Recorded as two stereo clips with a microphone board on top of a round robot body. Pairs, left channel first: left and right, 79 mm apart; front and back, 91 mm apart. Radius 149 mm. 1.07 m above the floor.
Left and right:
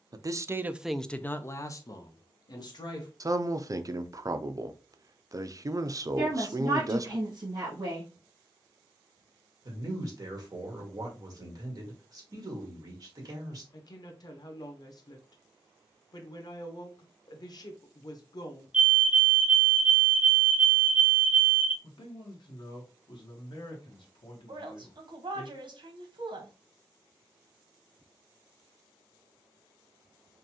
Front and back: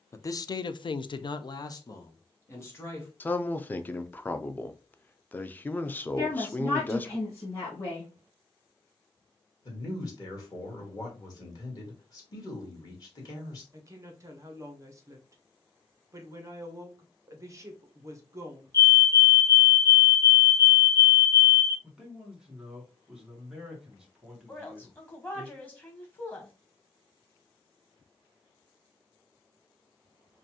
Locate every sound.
0.1 s a man speaking: 55° right, 0.6 m; by 3.1 s 65° left, 1.4 m
3.2 s a man speaking: 65° right, 0.6 m
6.2 s a woman speaking: 60° right, 2 m
9.7 s a man speaking: 50° right, 2.0 m
13.7 s a woman speaking: 125° left, 1.0 m
18.7 s a fire alarm: 25° right, 1.5 m
21.8 s a man speaking: 95° left, 1.4 m
24.5 s a woman speaking: 70° right, 1.5 m